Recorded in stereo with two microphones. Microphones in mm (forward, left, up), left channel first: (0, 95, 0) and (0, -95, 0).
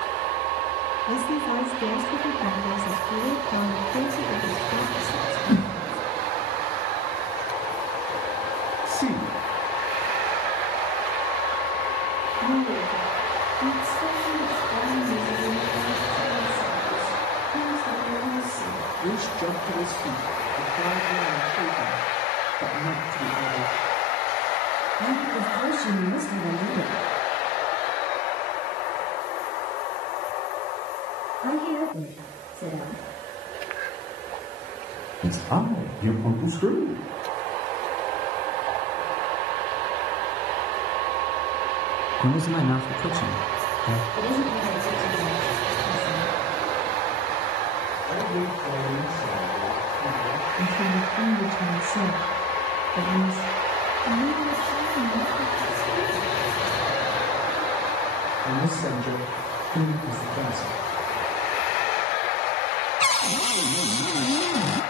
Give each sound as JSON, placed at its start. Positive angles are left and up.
{"t": 1.1, "sound": "a woman speaking", "side_deg": 40, "distance_m": 1.5}
{"t": 5.5, "sound": "a whoosh", "side_deg": 60, "distance_m": 1.6}
{"t": 8.9, "sound": "a man speaking", "side_deg": -10, "distance_m": 2.5}
{"t": 12.4, "sound": "a woman speaking", "side_deg": 0, "distance_m": 6.0}
{"t": 19.0, "sound": "a woman speaking", "side_deg": 25, "distance_m": 2.5}
{"t": 25.0, "sound": "a woman speaking", "side_deg": -65, "distance_m": 3.5}
{"t": 31.4, "sound": "a woman speaking", "side_deg": -45, "distance_m": 8.0}
{"t": 35.2, "sound": "a man speaking", "side_deg": -15, "distance_m": 3.5}
{"t": 42.2, "sound": "a man speaking", "side_deg": 20, "distance_m": 1.2}
{"t": 44.2, "sound": "a woman speaking", "side_deg": 45, "distance_m": 5.0}
{"t": 48.0, "sound": "a man speaking", "side_deg": -35, "distance_m": 7.5}
{"t": 50.6, "sound": "a woman speaking", "side_deg": -10, "distance_m": 2.5}
{"t": 54.1, "sound": "a woman speaking", "side_deg": -20, "distance_m": 3.0}
{"t": 58.5, "sound": "a man speaking", "side_deg": -25, "distance_m": 5.5}
{"t": 63.0, "sound": "a cupboard door", "side_deg": 35, "distance_m": 0.6}